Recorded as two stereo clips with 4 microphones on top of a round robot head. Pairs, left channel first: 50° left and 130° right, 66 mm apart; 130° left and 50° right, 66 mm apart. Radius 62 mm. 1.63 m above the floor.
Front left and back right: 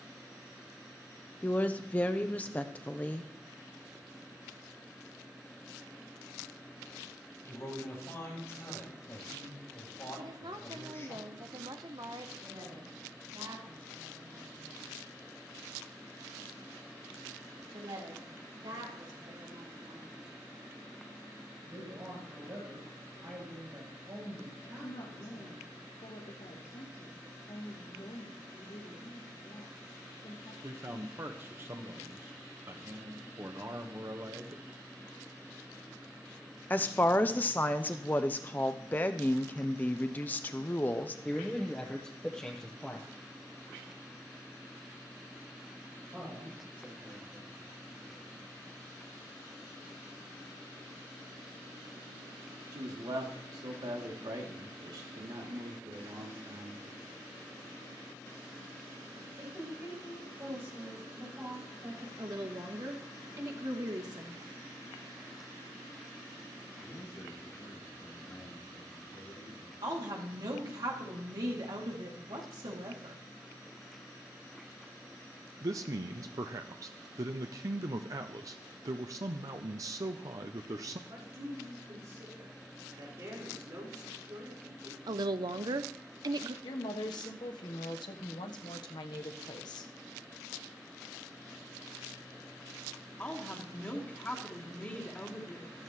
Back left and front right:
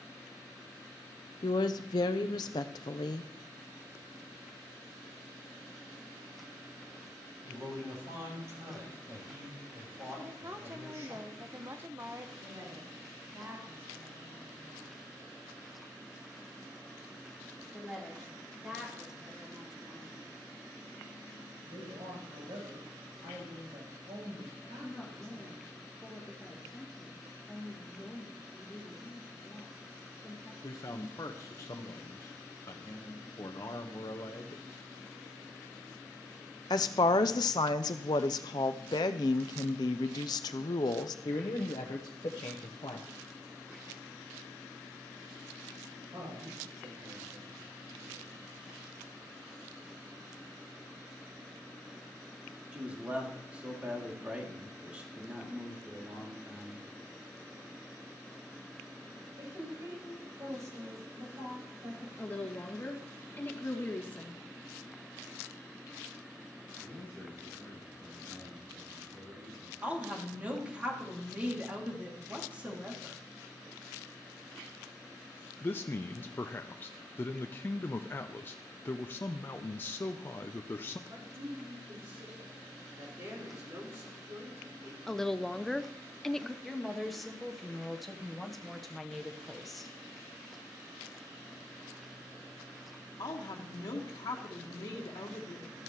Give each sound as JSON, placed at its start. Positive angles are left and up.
{"t": 1.4, "sound": "a woman speaking", "azimuth_deg": 115, "distance_m": 0.7}
{"t": 7.4, "sound": "a man speaking", "azimuth_deg": -5, "distance_m": 8.5}
{"t": 10.2, "sound": "a woman speaking", "azimuth_deg": -105, "distance_m": 0.9}
{"t": 12.4, "sound": "a woman speaking", "azimuth_deg": -100, "distance_m": 7.5}
{"t": 17.7, "sound": "a woman speaking", "azimuth_deg": -125, "distance_m": 3.5}
{"t": 21.6, "sound": "a woman speaking", "azimuth_deg": -80, "distance_m": 8.5}
{"t": 24.6, "sound": "a woman speaking", "azimuth_deg": 50, "distance_m": 3.0}
{"t": 30.6, "sound": "a man speaking", "azimuth_deg": 175, "distance_m": 1.1}
{"t": 36.7, "sound": "a woman speaking", "azimuth_deg": 110, "distance_m": 0.6}
{"t": 41.2, "sound": "a man speaking", "azimuth_deg": 125, "distance_m": 0.9}
{"t": 46.1, "sound": "a man speaking", "azimuth_deg": -60, "distance_m": 7.0}
{"t": 52.7, "sound": "a man speaking", "azimuth_deg": -115, "distance_m": 3.0}
{"t": 59.4, "sound": "a woman speaking", "azimuth_deg": -80, "distance_m": 8.5}
{"t": 62.2, "sound": "a woman speaking", "azimuth_deg": -165, "distance_m": 2.0}
{"t": 66.8, "sound": "a man speaking", "azimuth_deg": 0, "distance_m": 6.0}
{"t": 69.8, "sound": "a woman speaking", "azimuth_deg": -115, "distance_m": 2.5}
{"t": 75.6, "sound": "a man speaking", "azimuth_deg": -170, "distance_m": 0.5}
{"t": 81.1, "sound": "a man speaking", "azimuth_deg": -90, "distance_m": 4.5}
{"t": 85.1, "sound": "a woman speaking", "azimuth_deg": -145, "distance_m": 0.6}
{"t": 86.6, "sound": "a woman speaking", "azimuth_deg": 45, "distance_m": 1.1}
{"t": 93.2, "sound": "a woman speaking", "azimuth_deg": 115, "distance_m": 1.6}